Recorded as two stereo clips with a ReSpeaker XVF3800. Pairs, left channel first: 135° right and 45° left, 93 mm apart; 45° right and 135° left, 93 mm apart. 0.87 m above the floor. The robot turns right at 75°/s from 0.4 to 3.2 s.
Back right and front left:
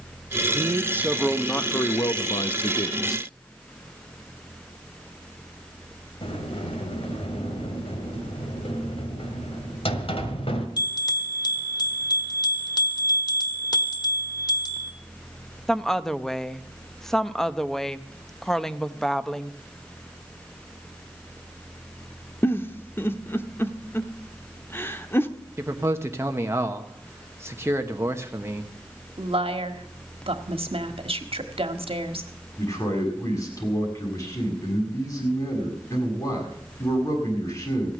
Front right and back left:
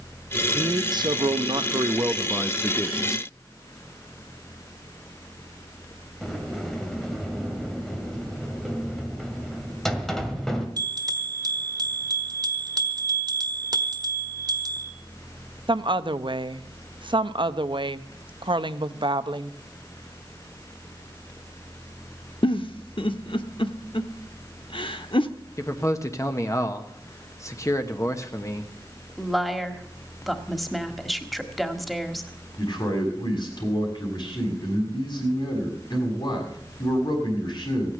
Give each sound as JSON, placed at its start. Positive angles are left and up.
{"t": 0.5, "sound": "a man speaking", "azimuth_deg": 80, "distance_m": 0.7}
{"t": 6.2, "sound": "a sliding door", "azimuth_deg": -130, "distance_m": 1.8}
{"t": 10.8, "sound": "a bell", "azimuth_deg": 180, "distance_m": 1.4}
{"t": 15.7, "sound": "a woman speaking", "azimuth_deg": 140, "distance_m": 0.7}
{"t": 22.4, "sound": "a giggle", "azimuth_deg": -70, "distance_m": 1.0}
{"t": 25.6, "sound": "a man speaking", "azimuth_deg": -5, "distance_m": 1.1}
{"t": 29.2, "sound": "a woman speaking", "azimuth_deg": 45, "distance_m": 1.6}
{"t": 32.6, "sound": "a man speaking", "azimuth_deg": -85, "distance_m": 6.5}